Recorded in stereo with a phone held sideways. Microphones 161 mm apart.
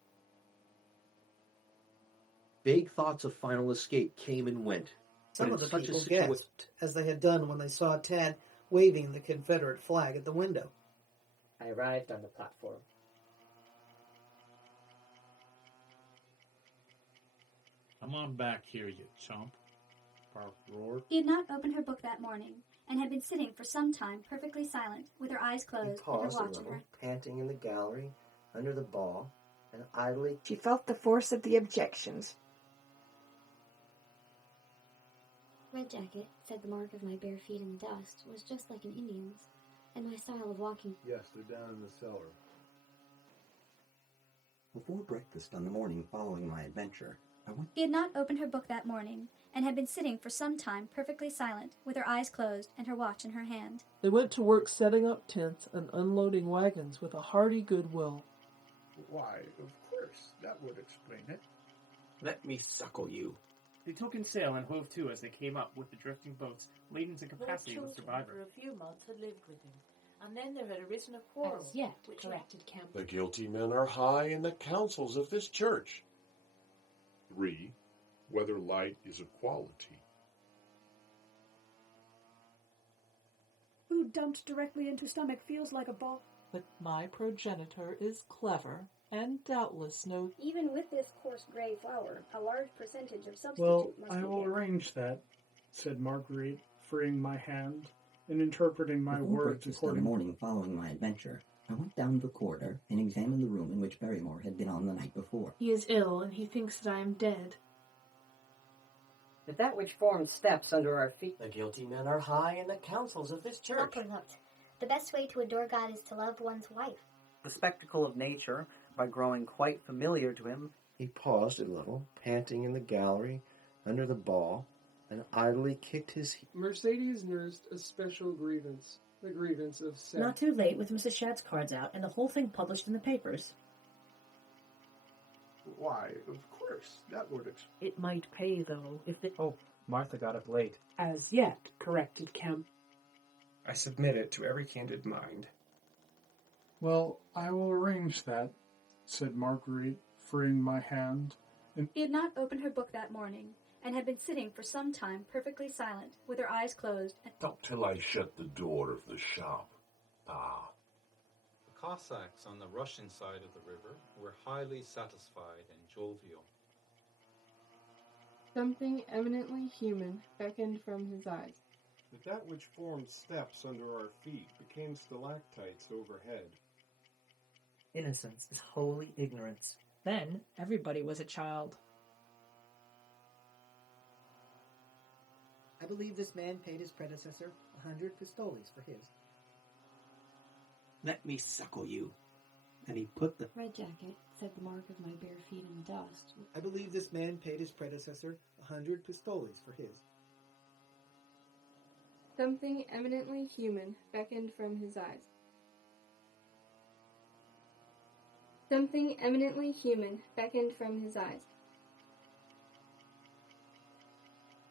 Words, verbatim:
Vague thoughts of final escape came and went. Some of the people situa- gasped, as they had done when they saw Tad waving the Confederate flag at the window. I arrived on the platform. Come on back here, you chump, Park roared. He had not opened her book that morning, and had been sitting for some time perfectly silent, with her eyes closed, he paused and her watching a little, her. Panting in the gallery, under the ball, and idly... She felt the force of the objections. Red Jacket said the mark of my bare feet in the dust was just like an Indian's, and my style of walking... Yes, they're down in the cellar. Before breakfast on the morning following my adventure, I went... He had not opened her book that morning, and had been sitting for some time perfectly silent, with her eyes closed and her watch in her hand. They went to work setting up tents and unloading wagons with a hearty goodwill. Why, of course, that would explain it. Let me suckle you. They took in sail and hove to as they came up with the drifting boats laden to capacity with survivors. For a few months had lived with him, and then there had arisen a quarrel. As yet, which corrected Camp. The guilty men are high in the councils of this church. Three, whether light is a quality. Food dumped directly into stomach feels like a ball. But my progenitor is clever, and doubtless knows... Even with this coarse gray flour, a large percentage of substitute well, must be... Well, I will arrange that, said Marguerite, freeing my hand and interpreting my Before words according... The morning following my adventure, I went down the corridor and examined the room in which Barrymore had been on the night before. He is ill, and he thinks that I am dead. But that which formed steps under our feet... The guilty men are high in the councils of this church. The best way to adore God is to love one's wife. The spectacle of nature, by growing quite familiar to him... He paused a little, panting in the gallery, under the ball, and idly kicked his... Mercedes nursed a special grievance. The grievance of Seth. Not too late with Missus Shadd's cards out and the whole thing published in the papers. Why, of course, that would explain. It might pay, though, if it... Oh, Martha got up late. As yet, corrected Kemp. I submit it to every candid mind. Well, I will arrange that, said Marguerite, freeing my hand. And... He had not opened her book that morning, and had been sitting for some time perfectly silent, with her eyes closed. And... Not till I shut the door of the shop. Ah. The Cossacks on the Russian side of the river were highly satisfied and jovial. Something eminently human beckoned from his eyes. But that which formed steps under our feet became stalactites overhead. Innocence is holy ignorance. Then everybody was a child. I believe this man paid his predecessor a hundred pistoles for his. Let me suckle you. And he put the... Red Jacket said the mark of my bare feet in the dust. I believe this man paid his predecessor a hundred pistoles for his. Something eminently human beckoned from his eyes. Something eminently human beckoned from his eyes.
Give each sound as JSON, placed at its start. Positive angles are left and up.
{"t": 2.6, "sound": "a man speaking", "side_deg": 5, "distance_m": 0.8}
{"t": 5.3, "sound": "a man speaking", "side_deg": -50, "distance_m": 0.8}
{"t": 11.6, "sound": "a man speaking", "side_deg": -30, "distance_m": 1.1}
{"t": 18.0, "sound": "a man speaking", "side_deg": -45, "distance_m": 0.8}
{"t": 21.1, "sound": "a woman speaking", "side_deg": -30, "distance_m": 1.5}
{"t": 25.8, "sound": "a man speaking", "side_deg": -20, "distance_m": 1.3}
{"t": 30.4, "sound": "a woman speaking", "side_deg": -20, "distance_m": 0.7}
{"t": 35.7, "sound": "a woman speaking", "side_deg": -30, "distance_m": 1.4}
{"t": 41.0, "sound": "a man speaking", "side_deg": -80, "distance_m": 0.8}
{"t": 44.7, "sound": "a man speaking", "side_deg": -40, "distance_m": 0.8}
{"t": 47.8, "sound": "a woman speaking", "side_deg": 0, "distance_m": 0.6}
{"t": 54.0, "sound": "a woman speaking", "side_deg": -30, "distance_m": 0.5}
{"t": 59.0, "sound": "a man speaking", "side_deg": 75, "distance_m": 0.7}
{"t": 62.2, "sound": "a man speaking", "side_deg": -20, "distance_m": 1.1}
{"t": 63.9, "sound": "a man speaking", "side_deg": -60, "distance_m": 0.7}
{"t": 67.4, "sound": "a woman speaking", "side_deg": 10, "distance_m": 1.4}
{"t": 71.4, "sound": "a woman speaking", "side_deg": 25, "distance_m": 1.1}
{"t": 72.9, "sound": "a man speaking", "side_deg": 35, "distance_m": 0.8}
{"t": 77.3, "sound": "a man speaking", "side_deg": 70, "distance_m": 0.7}
{"t": 83.9, "sound": "a woman speaking", "side_deg": -55, "distance_m": 0.6}
{"t": 86.5, "sound": "a woman speaking", "side_deg": 35, "distance_m": 0.7}
{"t": 90.4, "sound": "a woman speaking", "side_deg": 40, "distance_m": 0.7}
{"t": 93.6, "sound": "a man speaking", "side_deg": -20, "distance_m": 1.1}
{"t": 99.1, "sound": "a man speaking", "side_deg": 35, "distance_m": 0.9}
{"t": 105.6, "sound": "a woman speaking", "side_deg": -35, "distance_m": 1.1}
{"t": 109.5, "sound": "a man speaking", "side_deg": -10, "distance_m": 1.2}
{"t": 111.4, "sound": "a man speaking", "side_deg": -35, "distance_m": 1.5}
{"t": 113.8, "sound": "a woman speaking", "side_deg": -35, "distance_m": 1.6}
{"t": 117.4, "sound": "a man speaking", "side_deg": 15, "distance_m": 0.6}
{"t": 121.0, "sound": "a man speaking", "side_deg": -55, "distance_m": 0.7}
{"t": 126.5, "sound": "a woman speaking", "side_deg": -25, "distance_m": 1.2}
{"t": 130.2, "sound": "a woman speaking", "side_deg": -45, "distance_m": 1.3}
{"t": 135.7, "sound": "a man speaking", "side_deg": 5, "distance_m": 0.8}
{"t": 137.8, "sound": "a woman speaking", "side_deg": 10, "distance_m": 0.5}
{"t": 139.4, "sound": "a man speaking", "side_deg": -20, "distance_m": 0.6}
{"t": 141.0, "sound": "a woman speaking", "side_deg": -10, "distance_m": 0.9}
{"t": 143.7, "sound": "a man speaking", "side_deg": -75, "distance_m": 0.9}
{"t": 146.8, "sound": "a man speaking", "side_deg": 35, "distance_m": 1.1}
{"t": 151.9, "sound": "a woman speaking", "side_deg": 5, "distance_m": 1.3}
{"t": 157.4, "sound": "a man speaking", "side_deg": -20, "distance_m": 1.3}
{"t": 161.7, "sound": "a man speaking", "side_deg": 0, "distance_m": 1.3}
{"t": 168.6, "sound": "a woman speaking", "side_deg": 5, "distance_m": 0.7}
{"t": 172.1, "sound": "a man speaking", "side_deg": -45, "distance_m": 1.5}
{"t": 177.9, "sound": "a man speaking", "side_deg": 10, "distance_m": 1.1}
{"t": 180.1, "sound": "a woman speaking", "side_deg": 0, "distance_m": 0.5}
{"t": 185.8, "sound": "a man speaking", "side_deg": -65, "distance_m": 0.8}
{"t": 191.0, "sound": "a man speaking", "side_deg": -40, "distance_m": 1.7}
{"t": 193.6, "sound": "a woman speaking", "side_deg": -35, "distance_m": 1.6}
{"t": 196.5, "sound": "a man speaking", "side_deg": -45, "distance_m": 0.7}
{"t": 202.4, "sound": "a woman speaking", "side_deg": -70, "distance_m": 0.8}
{"t": 208.7, "sound": "a woman speaking", "side_deg": 70, "distance_m": 0.6}